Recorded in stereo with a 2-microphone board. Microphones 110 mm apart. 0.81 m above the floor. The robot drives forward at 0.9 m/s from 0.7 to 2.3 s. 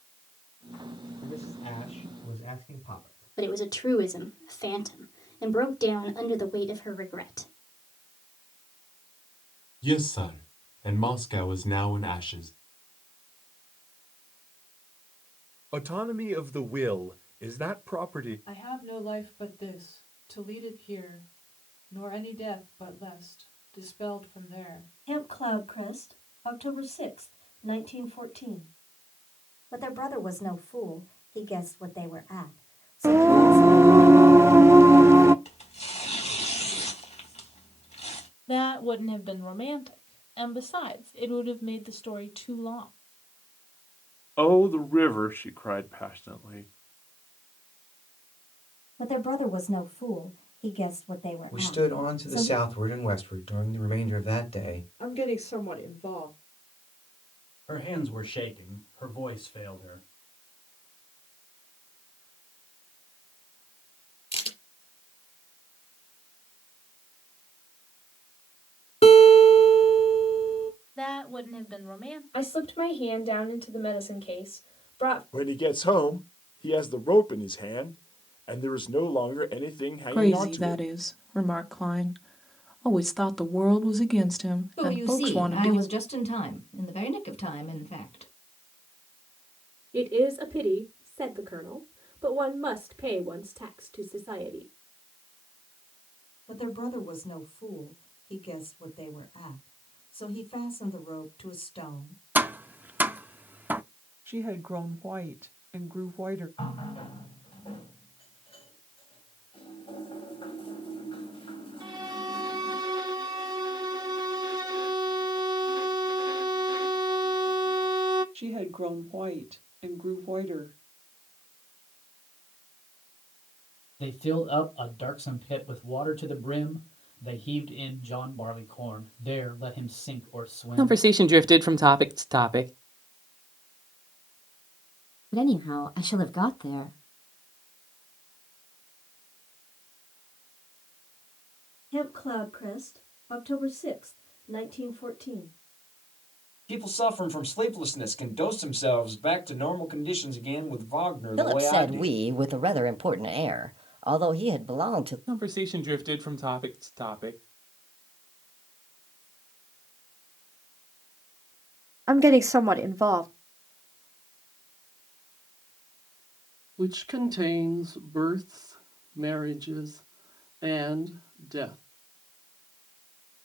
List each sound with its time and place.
1.2 s a man speaking: 80° left, 6 m; by 3.3 s 70° left (ahead or behind), 6.5 m
3.4 s a woman speaking: 35° left (ahead or behind), 2.5 m
9.8 s a man speaking: 50° left (ahead or behind), 3 m
15.7 s a man speaking: 20° right (ahead or behind), 0.7 m
18.5 s a woman speaking: 65° left (ahead or behind), 3 m
25.1 s a woman speaking: 70° left (ahead or behind), 6 m
29.7 s a woman speaking: 35° left (ahead or behind), 2.5 m
33.0 s singing: 25° right (ahead or behind), 0.5 m
35.5 s tearing paper: 80° left, 3 m
38.5 s a woman speaking: 60° left (ahead or behind), 1.5 m
44.4 s a man speaking: 20° left (ahead or behind), 1.0 m
49.0 s a woman speaking: 85° left, 5.5 m
51.5 s a man speaking: 65° left (ahead or behind), 3 m
55.0 s a woman speaking: 75° left (ahead or behind), 3 m
57.7 s a man speaking: 50° left (ahead or behind), 3 m
64.3 s a crack: 60° left (ahead or behind), 3.5 m
69.0 s a guitar: 70° left (ahead or behind), 2.5 m
71.0 s a woman speaking: 5° left (ahead or behind), 2.0 m
72.3 s a woman speaking: 65° left (ahead or behind), 4 m
75.3 s a man speaking: 45° left (ahead or behind), 0.9 m
80.1 s a woman speaking: centre (ahead or behind), 1.4 m
84.8 s a woman speaking: 80° left, 3 m
89.9 s a woman speaking: 25° right (ahead or behind), 2 m
96.5 s a woman speaking: 60° left (ahead or behind), 4 m
102.3 s tapping: 15° right (ahead or behind), 0.5 m
104.3 s a woman speaking: 20° right (ahead or behind), 1.0 m
106.6 s a running tap: 60° left (ahead or behind), 3.5 m
111.8 s a violin: 40° right (ahead or behind), 1.6 m
118.3 s a woman speaking: 70° right (ahead or behind), 1.3 m
124.0 s a man speaking: 85° left, 4 m
130.8 s a man speaking: 40° right (ahead or behind), 0.7 m
135.3 s a woman speaking: 45° left (ahead or behind), 1.1 m
141.9 s a woman speaking: 70° left (ahead or behind), 2.5 m
146.7 s a man speaking: 70° left (ahead or behind), 3.5 m
151.4 s a woman speaking: 60° right (ahead or behind), 0.8 m
155.3 s a man speaking: 40° right (ahead or behind), 1.3 m
162.1 s a woman speaking: 30° right (ahead or behind), 1.0 m
166.8 s a woman speaking: 35° right (ahead or behind), 1.4 m